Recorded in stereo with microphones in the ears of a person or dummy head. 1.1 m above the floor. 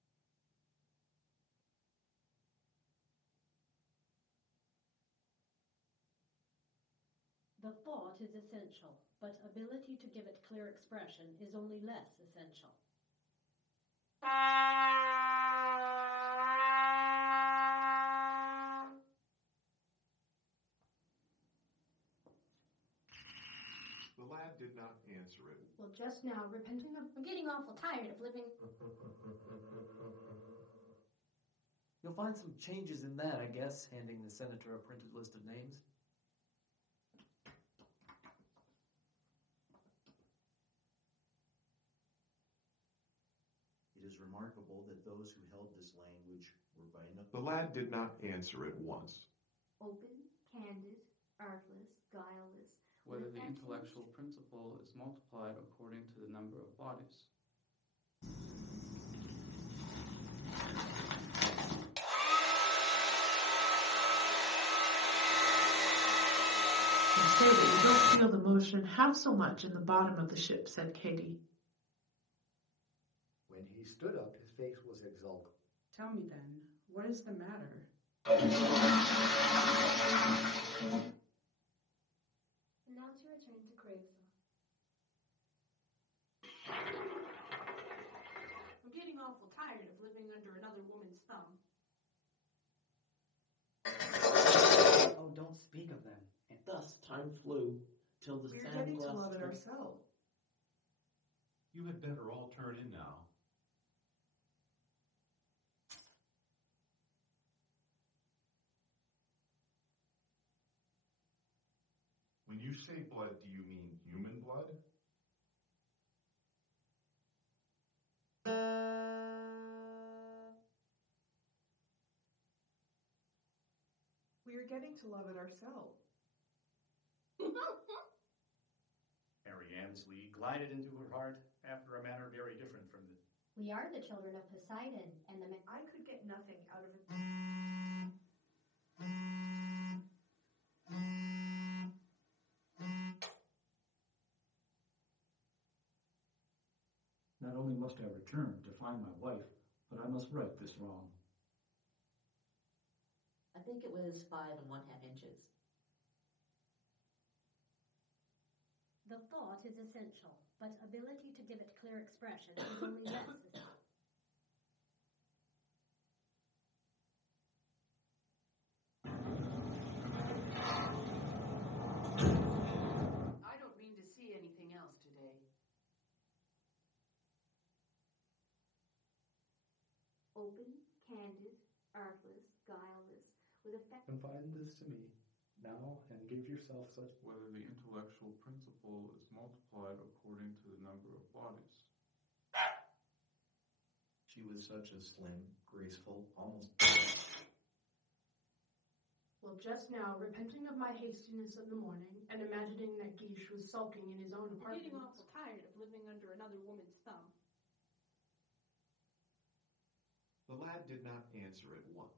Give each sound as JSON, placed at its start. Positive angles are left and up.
{"t": 7.6, "sound": "a woman speaking", "side_deg": -5, "distance_m": 0.5}
{"t": 14.2, "sound": "a trumpet", "side_deg": -5, "distance_m": 1.0}
{"t": 20.8, "sound": "writing", "side_deg": -10, "distance_m": 0.6}
{"t": 24.2, "sound": "a man speaking", "side_deg": -30, "distance_m": 1.2}
{"t": 25.8, "sound": "a woman speaking", "side_deg": 25, "distance_m": 0.8}
{"t": 27.1, "sound": "a woman speaking", "side_deg": -15, "distance_m": 1.2}
{"t": 28.6, "sound": "laughter", "side_deg": -75, "distance_m": 1.3}
{"t": 32.0, "sound": "a man speaking", "side_deg": 15, "distance_m": 0.5}
{"t": 37.1, "sound": "footsteps", "side_deg": -10, "distance_m": 1.5}
{"t": 44.0, "sound": "a man speaking", "side_deg": -15, "distance_m": 0.6}
{"t": 47.3, "sound": "a man speaking", "side_deg": 15, "distance_m": 0.5}
{"t": 49.8, "sound": "a woman speaking", "side_deg": -15, "distance_m": 0.6}
{"t": 53.0, "sound": "a man speaking", "side_deg": -5, "distance_m": 0.6}
{"t": 58.2, "sound": "crumpling", "side_deg": 55, "distance_m": 1.1}
{"t": 62.0, "sound": "a hair dryer", "side_deg": -5, "distance_m": 0.7}
{"t": 67.2, "sound": "a woman speaking", "side_deg": -75, "distance_m": 0.7}
{"t": 73.5, "sound": "a man speaking", "side_deg": 85, "distance_m": 0.8}
{"t": 75.9, "sound": "a woman speaking", "side_deg": -55, "distance_m": 0.7}
{"t": 78.2, "sound": "a toilet flushing", "side_deg": 0, "distance_m": 0.7}
{"t": 82.9, "sound": "a woman speaking", "side_deg": -25, "distance_m": 0.9}
{"t": 86.4, "sound": "a toilet flushing", "side_deg": -5, "distance_m": 0.6}
{"t": 88.8, "sound": "a woman speaking", "side_deg": -60, "distance_m": 1.1}
{"t": 93.8, "sound": "a drill", "side_deg": 55, "distance_m": 0.6}
{"t": 95.2, "sound": "a man speaking", "side_deg": 25, "distance_m": 0.5}
{"t": 96.7, "sound": "a woman speaking", "side_deg": -20, "distance_m": 0.8}
{"t": 98.5, "sound": "a woman speaking", "side_deg": -65, "distance_m": 1.2}
{"t": 101.7, "sound": "a man speaking", "side_deg": -30, "distance_m": 1.0}
{"t": 105.9, "sound": "keys jangling", "side_deg": -75, "distance_m": 1.3}
{"t": 112.5, "sound": "a man speaking", "side_deg": -85, "distance_m": 1.3}
{"t": 118.5, "sound": "a guitar", "side_deg": -65, "distance_m": 1.2}
{"t": 124.5, "sound": "a woman speaking", "side_deg": -10, "distance_m": 1.1}
{"t": 127.4, "sound": "a giggle", "side_deg": -60, "distance_m": 0.5}
{"t": 129.4, "sound": "a man speaking", "side_deg": 75, "distance_m": 0.8}
{"t": 133.6, "sound": "a woman speaking", "side_deg": -20, "distance_m": 1.3}
{"t": 135.7, "sound": "a woman speaking", "side_deg": -60, "distance_m": 1.3}
{"t": 137.1, "sound": "a phone buzzing", "side_deg": 50, "distance_m": 0.7}
{"t": 143.2, "sound": "breaking glass", "side_deg": -45, "distance_m": 1.5}
{"t": 147.4, "sound": "a man speaking", "side_deg": -75, "distance_m": 1.4}
{"t": 153.5, "sound": "a woman speaking", "side_deg": -25, "distance_m": 1.2}
{"t": 159.1, "sound": "a woman speaking", "side_deg": -55, "distance_m": 0.6}
{"t": 162.6, "sound": "a cough", "side_deg": -20, "distance_m": 0.6}
{"t": 169.0, "sound": "a sliding door", "side_deg": -15, "distance_m": 1.3}
{"t": 173.4, "sound": "a woman speaking", "side_deg": 45, "distance_m": 0.9}
{"t": 180.3, "sound": "a woman speaking", "side_deg": 10, "distance_m": 0.7}
{"t": 184.1, "sound": "a man speaking", "side_deg": -35, "distance_m": 0.7}
{"t": 187.2, "sound": "a man speaking", "side_deg": -65, "distance_m": 0.8}
{"t": 192.5, "sound": "a dog barking", "side_deg": -20, "distance_m": 0.8}
{"t": 194.3, "sound": "a man speaking", "side_deg": -55, "distance_m": 1.1}
{"t": 196.8, "sound": "breaking glass", "side_deg": -70, "distance_m": 1.2}
{"t": 199.4, "sound": "a woman speaking", "side_deg": -45, "distance_m": 1.1}
{"t": 204.6, "sound": "a woman speaking", "side_deg": 5, "distance_m": 0.8}
{"t": 210.5, "sound": "a man speaking", "side_deg": -25, "distance_m": 0.6}